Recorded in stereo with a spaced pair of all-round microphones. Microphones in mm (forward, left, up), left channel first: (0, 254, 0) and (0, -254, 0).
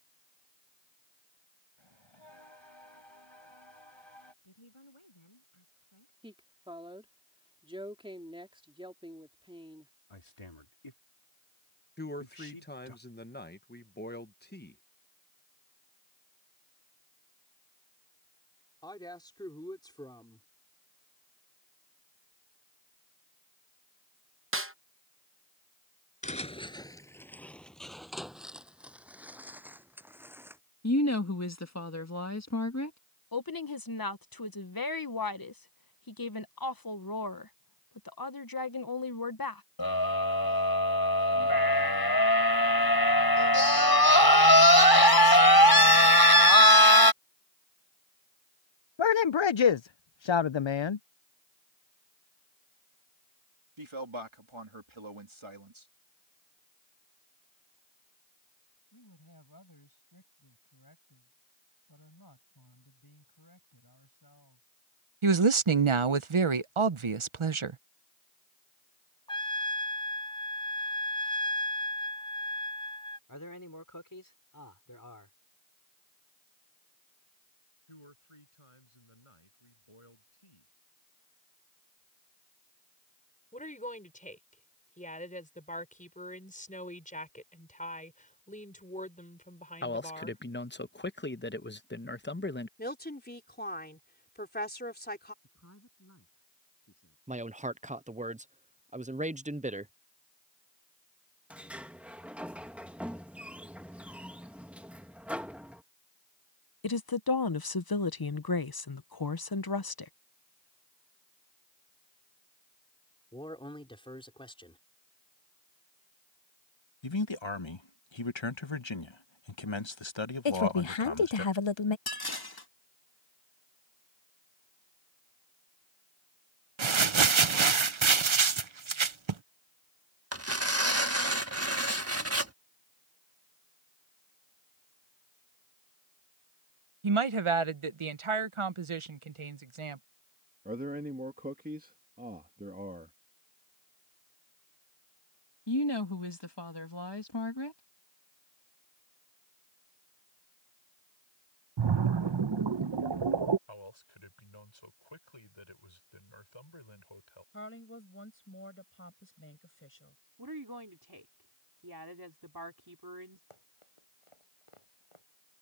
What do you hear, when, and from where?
1.8 s a bell: 65° left (ahead or behind)
4.4 s a woman speaking: 70° left (ahead or behind)
6.2 s a woman speaking: 10° right (ahead or behind)
10.1 s a man speaking: 70° left (ahead or behind)
12.0 s a man speaking: 20° left (ahead or behind)
18.8 s a woman speaking: 10° left (ahead or behind)
24.5 s a snare drum: 25° right (ahead or behind)
26.2 s footsteps: 15° left (ahead or behind); by 30.6 s 5° right (ahead or behind)
30.8 s a woman speaking: 30° left (ahead or behind)
33.3 s a woman speaking: 45° left (ahead or behind)
39.8 s a scream: 45° left (ahead or behind)
49.0 s a man speaking: 60° left (ahead or behind)
53.8 s a man speaking: 65° right (ahead or behind)
58.9 s a man speaking: 45° left (ahead or behind)
65.2 s a woman speaking: 70° right (ahead or behind)
69.3 s a trumpet: 10° left (ahead or behind)
73.3 s a man speaking: 40° left (ahead or behind)
77.9 s a man speaking: 80° left
83.5 s a woman speaking: 15° left (ahead or behind)
89.8 s a man speaking: 20° left (ahead or behind)
92.8 s a woman speaking: 20° left (ahead or behind)
95.4 s a man speaking: 30° left (ahead or behind)
97.3 s a man speaking: 15° right (ahead or behind)
101.5 s a sliding door: centre (ahead or behind)
106.8 s a woman speaking: 45° left (ahead or behind)
113.3 s a man speaking: 10° left (ahead or behind)
117.0 s a man speaking: 60° left (ahead or behind)
120.5 s a woman speaking: 60° left (ahead or behind)
122.1 s dishes clattering: 45° left (ahead or behind)
126.8 s crumpling: 65° right (ahead or behind)
130.3 s tearing paper: 30° right (ahead or behind)
137.0 s a woman speaking: 70° right (ahead or behind)
140.7 s a man speaking: 15° right (ahead or behind)
145.7 s a woman speaking: 55° left (ahead or behind)
151.8 s a splash: 55° right (ahead or behind)
153.7 s a man speaking: 60° left (ahead or behind)
157.5 s a woman speaking: 25° left (ahead or behind)
160.4 s a woman speaking: 45° right (ahead or behind)
163.5 s running footsteps: 80° left